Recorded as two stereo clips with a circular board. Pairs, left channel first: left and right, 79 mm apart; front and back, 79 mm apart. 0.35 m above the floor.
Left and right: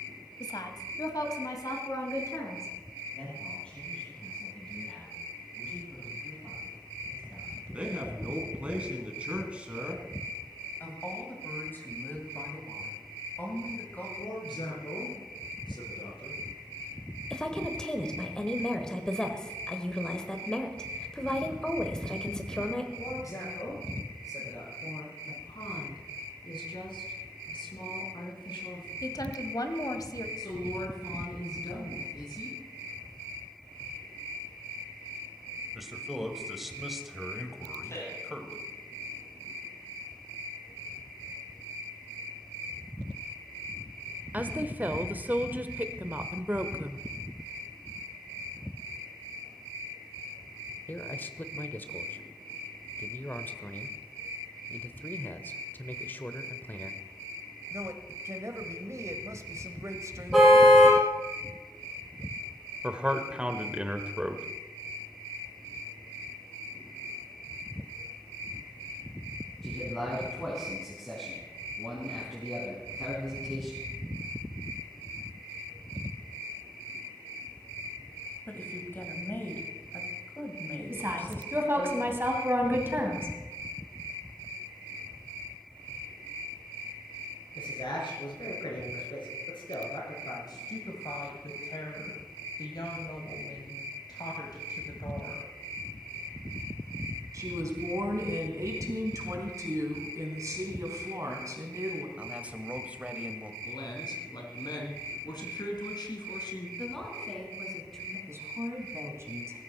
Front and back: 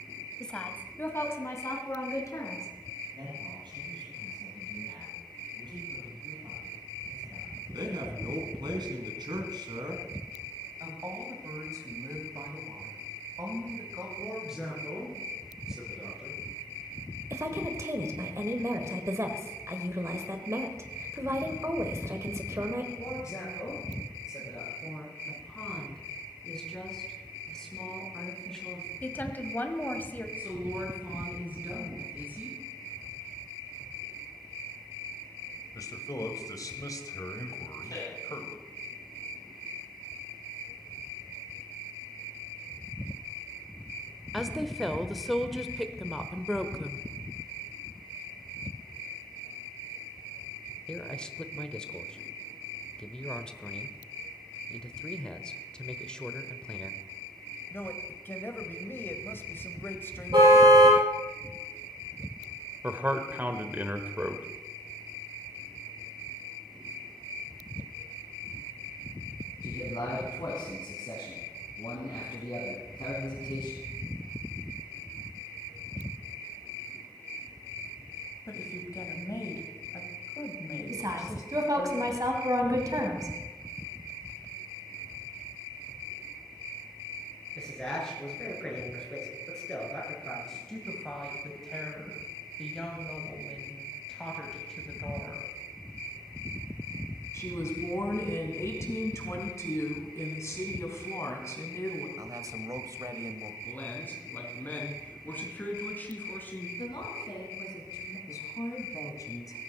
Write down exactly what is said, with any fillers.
Besides, your folks and myself were on good terms. They have no place in the church, sir. Of all the birds who live by the water, only the gull. For example, said the doctor. If I can obtain it by any merit I possess, I utilize that merit, providing always that I can secure my... For example, said the doctor. For the pond is just a small artificial... He attempted one more series. So Lord Fawn is done, is he? Mister Phillips dismissed her inquiry curtly. As they fell, the soldiers picked them up and broke them. Here I split my discourse, give me your arms, Sophronia, into three heads to make it shorter and plainer. No, it can never be me. It must be some great stranger. Her heart pounded in her throat. She had lied twice in succession, one after the other, without hesitation. But if you get a maid, a good maid... Besides, your folks and myself were on good terms. Missus Ashe was very pretty and persuasive, but still, Doctor Crunch... Stupefied with terror, the young nobleman tottered to the door. She was born in eighteen twenty-two in the city of Florence in Italy. I'll have some ropes ready and we'll blend, like men, were secured to a chief or chief. The law said it was a tremendous hard Belgians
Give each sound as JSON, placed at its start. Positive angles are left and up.
{"t": 0.4, "sound": "a woman speaking", "azimuth_deg": 80, "distance_m": 1.5}
{"t": 3.1, "sound": "a man speaking", "azimuth_deg": 165, "distance_m": 9.0}
{"t": 7.7, "sound": "a man speaking", "azimuth_deg": -165, "distance_m": 2.5}
{"t": 10.8, "sound": "a woman speaking", "azimuth_deg": 150, "distance_m": 2.5}
{"t": 14.2, "sound": "a man speaking", "azimuth_deg": 95, "distance_m": 6.0}
{"t": 17.3, "sound": "a woman speaking", "azimuth_deg": 165, "distance_m": 1.4}
{"t": 23.0, "sound": "a man speaking", "azimuth_deg": 50, "distance_m": 7.0}
{"t": 24.8, "sound": "a woman speaking", "azimuth_deg": 80, "distance_m": 5.0}
{"t": 29.0, "sound": "a woman speaking", "azimuth_deg": 65, "distance_m": 1.5}
{"t": 30.4, "sound": "a woman speaking", "azimuth_deg": 115, "distance_m": 6.5}
{"t": 35.7, "sound": "a man speaking", "azimuth_deg": 0, "distance_m": 1.8}
{"t": 37.8, "sound": "a man speaking", "azimuth_deg": 40, "distance_m": 8.5}
{"t": 44.3, "sound": "a woman speaking", "azimuth_deg": -90, "distance_m": 0.9}
{"t": 50.9, "sound": "a man speaking", "azimuth_deg": 65, "distance_m": 0.9}
{"t": 57.7, "sound": "a man speaking", "azimuth_deg": -55, "distance_m": 1.4}
{"t": 60.3, "sound": "a car horn", "azimuth_deg": 180, "distance_m": 6.5}
{"t": 62.8, "sound": "a man speaking", "azimuth_deg": -150, "distance_m": 1.0}
{"t": 69.6, "sound": "a man speaking", "azimuth_deg": 5, "distance_m": 3.5}
{"t": 78.5, "sound": "a woman speaking", "azimuth_deg": 30, "distance_m": 2.5}
{"t": 80.9, "sound": "a woman speaking", "azimuth_deg": -150, "distance_m": 2.5}
{"t": 87.5, "sound": "a man speaking", "azimuth_deg": 80, "distance_m": 6.0}
{"t": 90.5, "sound": "a woman speaking", "azimuth_deg": 80, "distance_m": 2.0}
{"t": 97.3, "sound": "a woman speaking", "azimuth_deg": -50, "distance_m": 3.5}
{"t": 102.2, "sound": "a man speaking", "azimuth_deg": -160, "distance_m": 1.3}
{"t": 103.6, "sound": "a man speaking", "azimuth_deg": 65, "distance_m": 3.5}
{"t": 106.8, "sound": "a woman speaking", "azimuth_deg": 5, "distance_m": 4.5}
{"t": 108.3, "sound": "a woman speaking", "azimuth_deg": -35, "distance_m": 3.0}